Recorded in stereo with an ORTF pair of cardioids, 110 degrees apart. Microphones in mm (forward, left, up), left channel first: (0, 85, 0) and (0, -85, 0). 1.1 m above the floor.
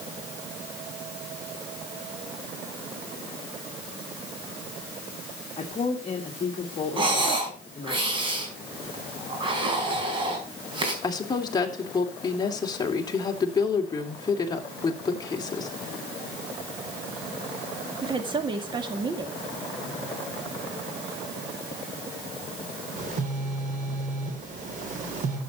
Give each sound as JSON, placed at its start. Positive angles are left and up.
{"t": 5.6, "sound": "a woman speaking", "azimuth_deg": 35, "distance_m": 2.0}
{"t": 7.0, "sound": "breathing", "azimuth_deg": -30, "distance_m": 4.0}
{"t": 11.0, "sound": "a woman speaking", "azimuth_deg": 25, "distance_m": 2.5}
{"t": 18.0, "sound": "a woman speaking", "azimuth_deg": -30, "distance_m": 2.0}
{"t": 23.0, "sound": "a phone buzzing", "azimuth_deg": -50, "distance_m": 3.0}